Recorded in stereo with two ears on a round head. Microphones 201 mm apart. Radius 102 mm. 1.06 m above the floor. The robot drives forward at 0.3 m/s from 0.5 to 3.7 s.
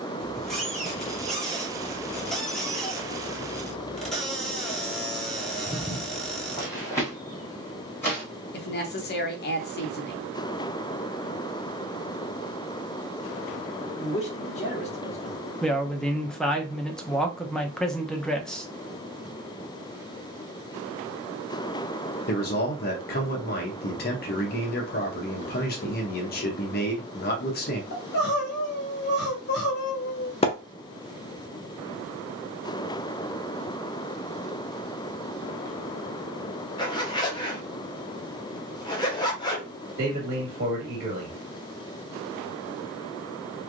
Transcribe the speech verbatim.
If necessary, add seasoning. You wish to be generous to us. We are within five minutes' walk of my present address. They resolved that, come what might, the attempt to regain their property and punish the Indians should be made, notwithstanding. David leaned forward eagerly.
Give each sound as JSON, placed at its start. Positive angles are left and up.
{"t": 0.2, "sound": "a squeak", "side_deg": 0, "distance_m": 1.1}
{"t": 5.7, "sound": "footsteps", "side_deg": 15, "distance_m": 1.2}
{"t": 8.5, "sound": "a woman speaking", "side_deg": 45, "distance_m": 0.8}
{"t": 14.0, "sound": "a man speaking", "side_deg": 30, "distance_m": 1.5}
{"t": 15.6, "sound": "a woman speaking", "side_deg": 5, "distance_m": 0.6}
{"t": 22.3, "sound": "a man speaking", "side_deg": 45, "distance_m": 0.9}
{"t": 27.9, "sound": "crying", "side_deg": 50, "distance_m": 0.8}
{"t": 30.4, "sound": "a splash", "side_deg": 25, "distance_m": 0.6}
{"t": 36.8, "sound": "a zipper", "side_deg": 20, "distance_m": 0.8}
{"t": 40.0, "sound": "a man speaking", "side_deg": -50, "distance_m": 1.7}